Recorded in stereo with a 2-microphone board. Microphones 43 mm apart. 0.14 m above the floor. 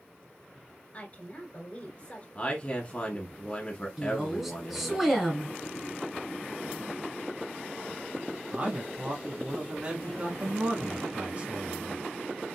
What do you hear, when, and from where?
0.9 s a woman speaking: 35° left (ahead or behind), 1.8 m
2.4 s a man speaking: 30° left (ahead or behind), 1.2 m
4.0 s a woman speaking: 5° right (ahead or behind), 1.1 m
8.5 s a man speaking: 30° right (ahead or behind), 1.1 m